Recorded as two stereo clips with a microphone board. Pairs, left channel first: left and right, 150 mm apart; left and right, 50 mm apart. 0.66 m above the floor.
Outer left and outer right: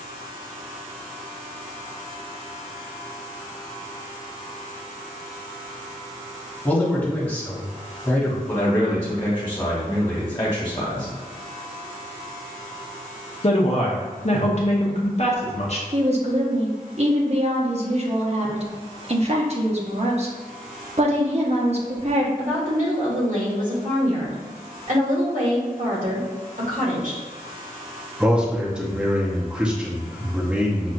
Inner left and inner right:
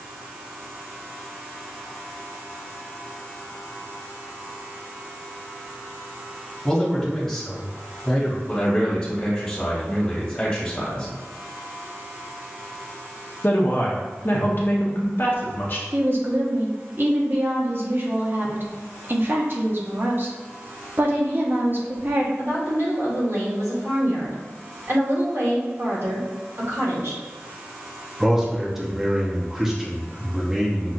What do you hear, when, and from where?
6.7 s a man speaking: 10° left (ahead or behind), 1.4 m
8.5 s a man speaking: 30° left (ahead or behind), 1.5 m
13.4 s a woman speaking: 45° left (ahead or behind), 0.9 m
15.9 s a woman speaking: 45° right (ahead or behind), 0.9 m
22.4 s a woman speaking: 60° right (ahead or behind), 1.8 m
28.2 s a man speaking: 5° right (ahead or behind), 0.8 m